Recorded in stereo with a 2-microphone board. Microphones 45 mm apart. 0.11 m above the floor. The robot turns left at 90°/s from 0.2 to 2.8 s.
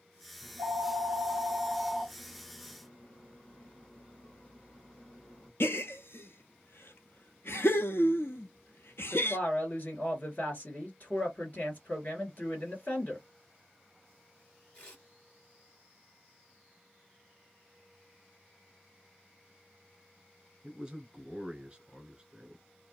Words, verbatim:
So Clara, losing all vivacity, tore up her dance program and threw it in the fender. It was a glorious August day.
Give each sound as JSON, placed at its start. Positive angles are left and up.
{"t": 0.4, "sound": "a phone ringing", "azimuth_deg": 0, "distance_m": 1.6}
{"t": 5.6, "sound": "a gasp", "side_deg": 65, "distance_m": 0.6}
{"t": 9.1, "sound": "a woman speaking", "side_deg": 40, "distance_m": 1.9}
{"t": 14.7, "sound": "tearing paper", "side_deg": 30, "distance_m": 2.0}
{"t": 20.6, "sound": "a man speaking", "side_deg": -20, "distance_m": 1.2}